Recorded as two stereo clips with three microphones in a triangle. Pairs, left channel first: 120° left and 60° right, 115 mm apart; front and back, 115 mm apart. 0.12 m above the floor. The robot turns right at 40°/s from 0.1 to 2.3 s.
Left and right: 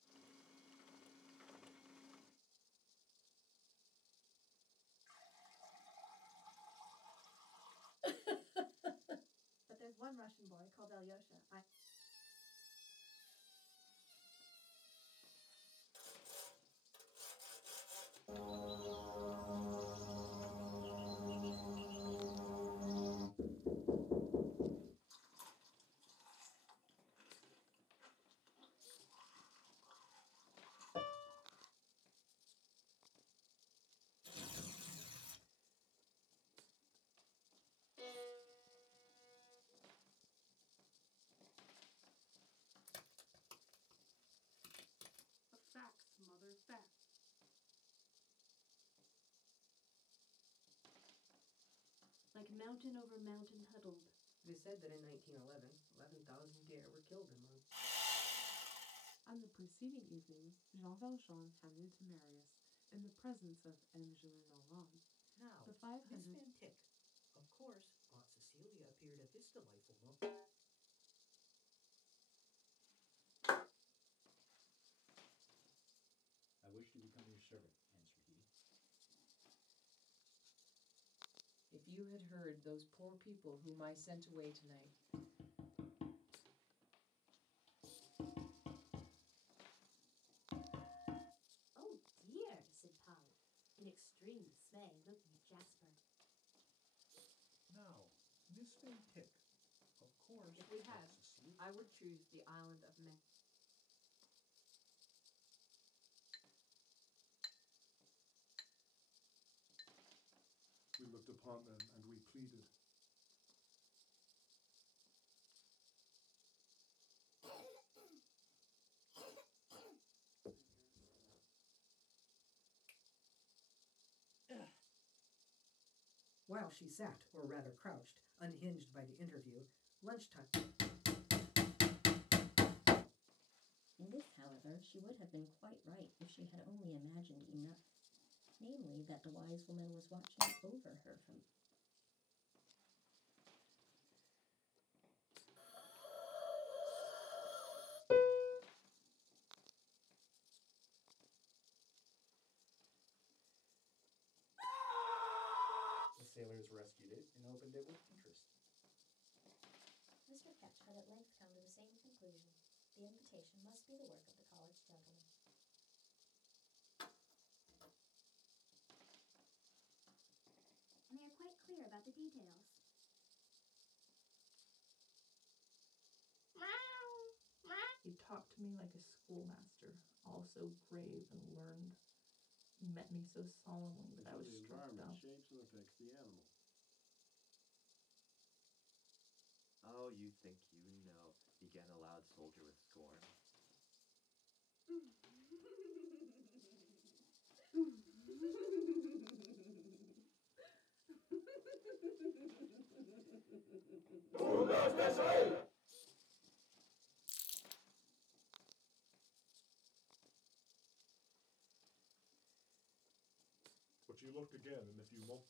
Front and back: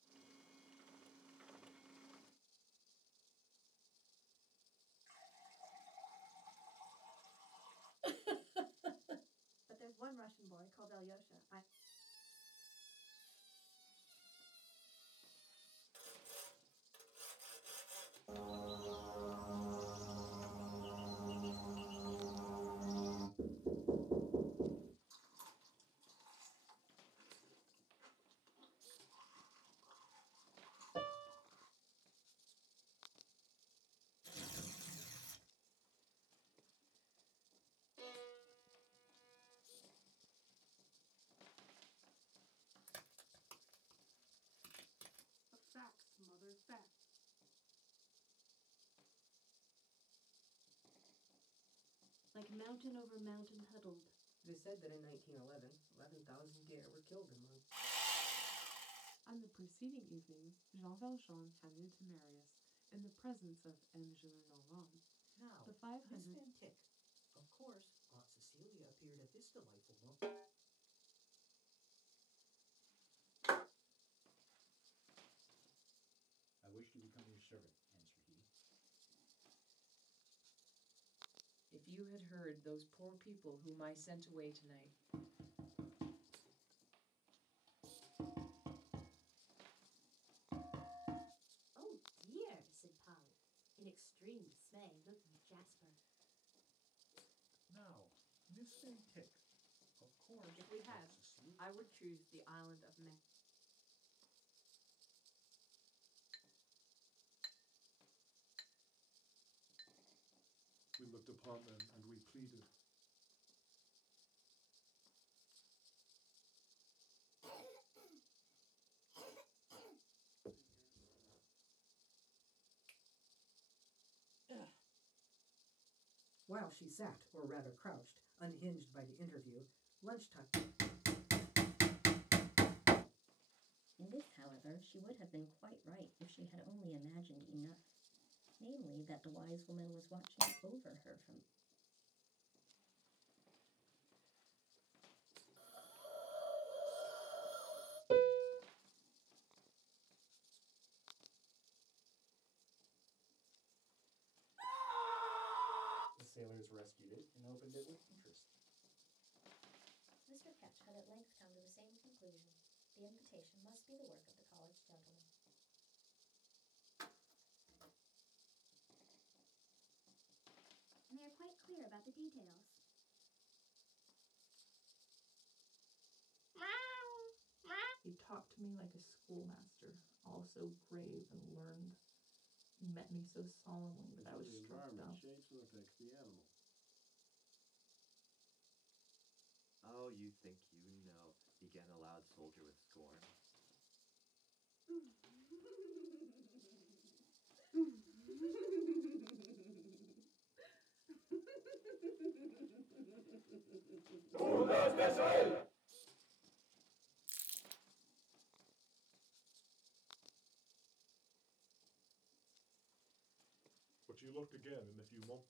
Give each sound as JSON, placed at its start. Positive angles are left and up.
{"t": 5.1, "sound": "a running tap", "azimuth_deg": -115, "distance_m": 1.6}
{"t": 8.0, "sound": "a giggle", "azimuth_deg": 160, "distance_m": 1.1}
{"t": 9.7, "sound": "a woman speaking", "azimuth_deg": -50, "distance_m": 1.4}
{"t": 11.7, "sound": "a squeak", "azimuth_deg": -135, "distance_m": 2.0}
{"t": 15.9, "sound": "sawing", "azimuth_deg": -105, "distance_m": 1.9}
{"t": 18.3, "sound": "a bird", "azimuth_deg": -90, "distance_m": 1.5}
{"t": 23.4, "sound": "knocking", "azimuth_deg": 170, "distance_m": 0.9}
{"t": 25.1, "sound": "chewing", "azimuth_deg": -145, "distance_m": 1.9}
{"t": 30.9, "sound": "a piano", "azimuth_deg": -135, "distance_m": 1.4}
{"t": 34.2, "sound": "tearing paper", "azimuth_deg": -40, "distance_m": 0.9}
{"t": 38.0, "sound": "a violin", "azimuth_deg": -125, "distance_m": 1.5}
{"t": 42.9, "sound": "a crack", "azimuth_deg": -105, "distance_m": 1.9}
{"t": 45.5, "sound": "a woman speaking", "azimuth_deg": -145, "distance_m": 1.3}
{"t": 52.3, "sound": "a woman speaking", "azimuth_deg": -110, "distance_m": 1.6}
{"t": 54.4, "sound": "a man speaking", "azimuth_deg": -25, "distance_m": 1.4}
{"t": 57.7, "sound": "sawing", "azimuth_deg": -80, "distance_m": 1.3}
{"t": 59.3, "sound": "a woman speaking", "azimuth_deg": 75, "distance_m": 1.1}
{"t": 65.3, "sound": "a man speaking", "azimuth_deg": -130, "distance_m": 2.0}
{"t": 70.2, "sound": "a snare drum", "azimuth_deg": -115, "distance_m": 2.0}
{"t": 73.4, "sound": "a clap", "azimuth_deg": 150, "distance_m": 1.3}
{"t": 76.6, "sound": "a man speaking", "azimuth_deg": -70, "distance_m": 1.5}
{"t": 81.7, "sound": "a woman speaking", "azimuth_deg": -80, "distance_m": 1.4}
{"t": 85.1, "sound": "tapping", "azimuth_deg": 120, "distance_m": 0.8}
{"t": 91.8, "sound": "a woman speaking", "azimuth_deg": 155, "distance_m": 1.4}
{"t": 97.7, "sound": "a man speaking", "azimuth_deg": -75, "distance_m": 1.6}
{"t": 100.5, "sound": "a woman speaking", "azimuth_deg": -65, "distance_m": 1.2}
{"t": 106.3, "sound": "a clink", "azimuth_deg": -125, "distance_m": 0.7}
{"t": 111.0, "sound": "a man speaking", "azimuth_deg": -85, "distance_m": 1.1}
{"t": 117.4, "sound": "a cough", "azimuth_deg": -60, "distance_m": 1.5}
{"t": 120.5, "sound": "a finger snap", "azimuth_deg": -70, "distance_m": 1.2}
{"t": 124.5, "sound": "a gasp", "azimuth_deg": -155, "distance_m": 0.7}
{"t": 126.5, "sound": "a man speaking", "azimuth_deg": 30, "distance_m": 1.2}
{"t": 130.5, "sound": "hammering", "azimuth_deg": 115, "distance_m": 1.1}
{"t": 134.0, "sound": "a woman speaking", "azimuth_deg": -70, "distance_m": 1.5}
{"t": 140.4, "sound": "breaking glass", "azimuth_deg": 5, "distance_m": 1.0}
{"t": 145.6, "sound": "a hiss", "azimuth_deg": -145, "distance_m": 1.6}
{"t": 148.1, "sound": "a piano", "azimuth_deg": -160, "distance_m": 1.1}
{"t": 154.6, "sound": "a scream", "azimuth_deg": -120, "distance_m": 2.5}
{"t": 156.2, "sound": "a man speaking", "azimuth_deg": -135, "distance_m": 2.5}
{"t": 160.3, "sound": "a woman speaking", "azimuth_deg": -110, "distance_m": 2.5}
{"t": 167.0, "sound": "keys jangling", "azimuth_deg": 135, "distance_m": 1.1}
{"t": 171.1, "sound": "a woman speaking", "azimuth_deg": -105, "distance_m": 1.6}
{"t": 176.6, "sound": "a cat meowing", "azimuth_deg": 90, "distance_m": 0.7}
{"t": 178.0, "sound": "a woman speaking", "azimuth_deg": -40, "distance_m": 1.6}
{"t": 184.2, "sound": "a man speaking", "azimuth_deg": -160, "distance_m": 1.1}
{"t": 189.8, "sound": "a man speaking", "azimuth_deg": -125, "distance_m": 1.1}
{"t": 194.9, "sound": "laughter", "azimuth_deg": 0, "distance_m": 1.3}
{"t": 197.7, "sound": "laughter", "azimuth_deg": 125, "distance_m": 1.4}
{"t": 204.3, "sound": "a shout", "azimuth_deg": -115, "distance_m": 2.0}
{"t": 207.3, "sound": "crumpling", "azimuth_deg": 110, "distance_m": 0.5}
{"t": 214.1, "sound": "a man speaking", "azimuth_deg": -65, "distance_m": 1.1}